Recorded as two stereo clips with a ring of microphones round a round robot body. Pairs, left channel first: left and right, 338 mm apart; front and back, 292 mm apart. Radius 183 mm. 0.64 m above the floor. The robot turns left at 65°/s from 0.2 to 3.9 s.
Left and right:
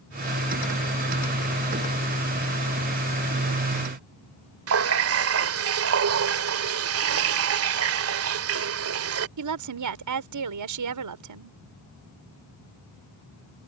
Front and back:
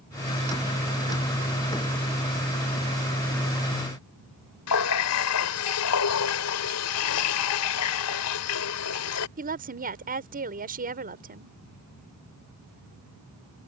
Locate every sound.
4.7 s a running tap: 40° right
9.4 s a woman speaking: 120° right